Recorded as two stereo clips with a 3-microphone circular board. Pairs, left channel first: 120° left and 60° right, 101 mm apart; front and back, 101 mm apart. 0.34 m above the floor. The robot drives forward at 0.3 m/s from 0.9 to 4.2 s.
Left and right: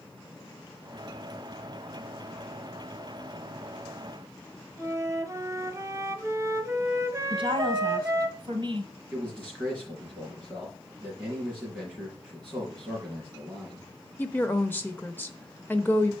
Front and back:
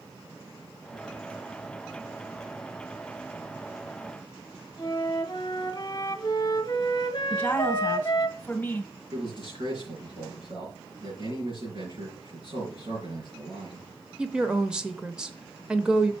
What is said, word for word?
Giles asked for me. It was disgraceful, he told himself, that any misadventure should so disorganize the line. Keep your own secrets, and go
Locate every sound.
4.8 s a flute: 15° right, 1.1 m
7.3 s a woman speaking: 75° right, 1.9 m
9.1 s a man speaking: 160° right, 4 m
14.2 s a woman speaking: 115° left, 0.8 m